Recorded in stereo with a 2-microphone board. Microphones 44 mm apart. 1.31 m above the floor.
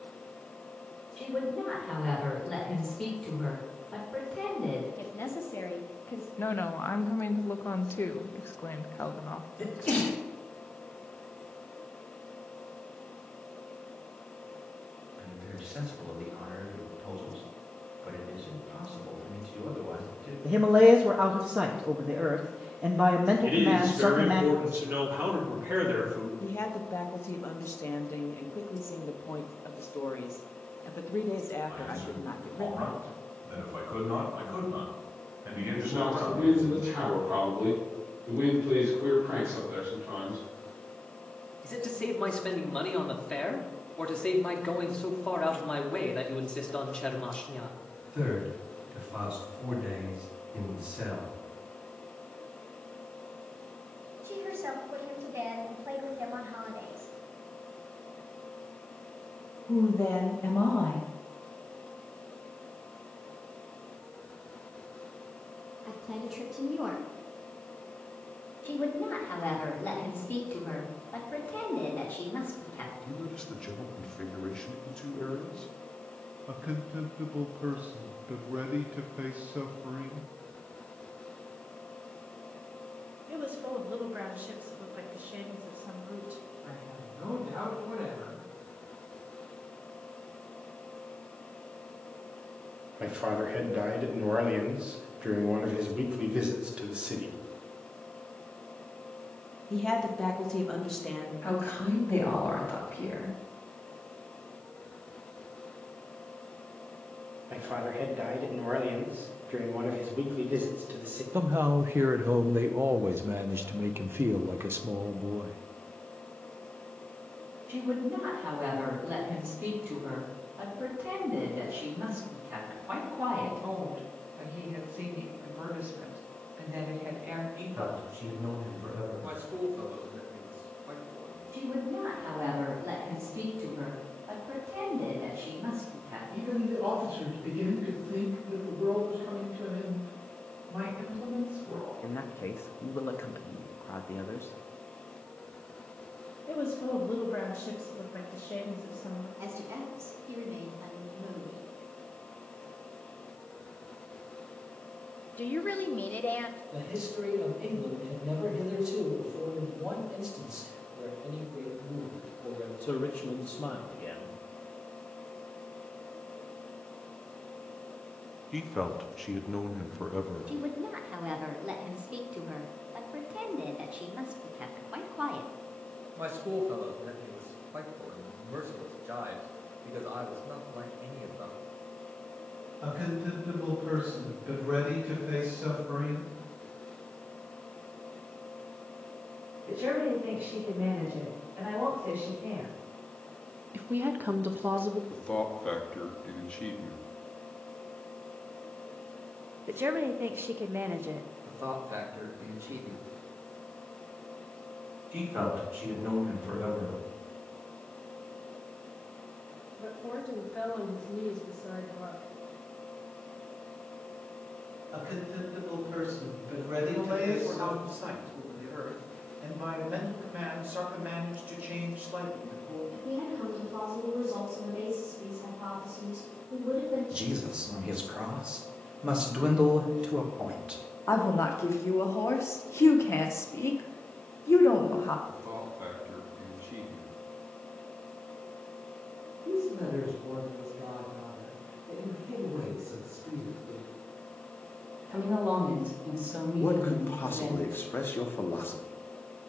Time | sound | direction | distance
1.2 | a woman speaking | 10° left (ahead or behind) | 2.0 m
5.0 | a woman speaking | 60° left (ahead or behind) | 0.9 m
6.4 | a woman speaking | 60° left (ahead or behind) | 0.5 m
9.6 | a sneeze | 35° left (ahead or behind) | 1.9 m
15.2 | a man speaking | 15° right (ahead or behind) | 2.5 m
20.4 | a man speaking | 30° right (ahead or behind) | 0.6 m
23.4 | a man speaking | 55° right (ahead or behind) | 2 m
26.4 | a woman speaking | 65° left (ahead or behind) | 0.8 m
31.7 | a man speaking | 75° right (ahead or behind) | 4 m
35.8 | a man speaking | 45° right (ahead or behind) | 3.5 m
41.6 | a man speaking | 25° left (ahead or behind) | 1.0 m
48.1 | a man speaking | 25° right (ahead or behind) | 3 m
54.2 | a woman speaking | 65° right (ahead or behind) | 1.5 m
59.7 | a woman speaking | 60° left (ahead or behind) | 1.1 m
65.8 | a woman speaking | 5° right (ahead or behind) | 0.9 m
68.7 | a woman speaking | 40° left (ahead or behind) | 1.7 m
73.0 | a man speaking | 15° left (ahead or behind) | 1.1 m
76.5 | a man speaking | 40° right (ahead or behind) | 0.6 m
83.3 | a woman speaking | 40° right (ahead or behind) | 1.1 m
86.6 | a man speaking | 60° right (ahead or behind) | 2 m
93.0 | a man speaking | 25° right (ahead or behind) | 1.3 m
99.7 | a woman speaking | 15° left (ahead or behind) | 1.3 m
101.4 | a woman speaking | 55° left (ahead or behind) | 1.9 m
107.5 | a man speaking | 45° right (ahead or behind) | 1.6 m
111.3 | a man speaking | 60° right (ahead or behind) | 0.5 m
117.7 | a woman speaking | 50° right (ahead or behind) | 3 m
123.4 | a woman speaking | 40° right (ahead or behind) | 2.0 m
127.5 | a man speaking | 80° right | 3.5 m
129.2 | a man speaking | 45° right (ahead or behind) | 1.8 m
131.5 | a woman speaking | 85° right | 2 m
136.3 | a man speaking | 80° right | 2.5 m
140.7 | a woman speaking | 30° right (ahead or behind) | 3 m
142.0 | a man speaking | 55° left (ahead or behind) | 0.6 m
146.5 | a woman speaking | 60° left (ahead or behind) | 1.0 m
149.4 | a woman speaking | 85° right | 1.5 m
155.4 | a woman speaking | 40° left (ahead or behind) | 0.6 m
156.7 | a man speaking | 15° right (ahead or behind) | 2.5 m
162.8 | a man speaking | 40° left (ahead or behind) | 0.7 m
168.5 | a man speaking | centre (ahead or behind) | 0.6 m
170.5 | a woman speaking | 25° right (ahead or behind) | 0.9 m
176.2 | a man speaking | 60° right (ahead or behind) | 1.2 m
182.8 | a man speaking | 30° right (ahead or behind) | 2.5 m
189.7 | a woman speaking | 35° right (ahead or behind) | 4 m
193.7 | a woman speaking | 50° right (ahead or behind) | 0.5 m
195.1 | a man speaking | 20° left (ahead or behind) | 0.9 m
199.7 | a woman speaking | 60° right (ahead or behind) | 0.6 m
201.5 | a man speaking | 80° right | 1.2 m
205.1 | a man speaking | 40° right (ahead or behind) | 3 m
209.8 | a woman speaking | 20° left (ahead or behind) | 1.0 m
214.9 | a man speaking | 75° right (ahead or behind) | 3.5 m
216.8 | a man speaking | 40° right (ahead or behind) | 1.8 m
222.9 | a woman speaking | 55° right (ahead or behind) | 3 m
227.1 | a man speaking | 20° right (ahead or behind) | 1.4 m
231.1 | a woman speaking | 80° left | 0.8 m
235.3 | a man speaking | 75° right (ahead or behind) | 1.7 m
239.4 | a woman speaking | 90° right | 3 m
245.1 | a woman speaking | 35° right (ahead or behind) | 1.9 m
246.6 | a man speaking | 50° left (ahead or behind) | 0.8 m